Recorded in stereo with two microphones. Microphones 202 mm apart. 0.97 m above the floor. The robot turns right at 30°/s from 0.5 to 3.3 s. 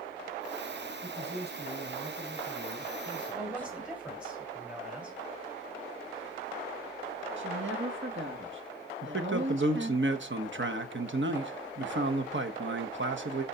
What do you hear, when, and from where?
1.0 s a man speaking: 60° right, 6 m; by 4.0 s 5° left, 6 m
3.3 s a man speaking: 5° right (ahead or behind), 4.5 m
7.4 s a woman speaking: 65° right (ahead or behind), 1.9 m
9.0 s a man speaking: 65° right (ahead or behind), 1.2 m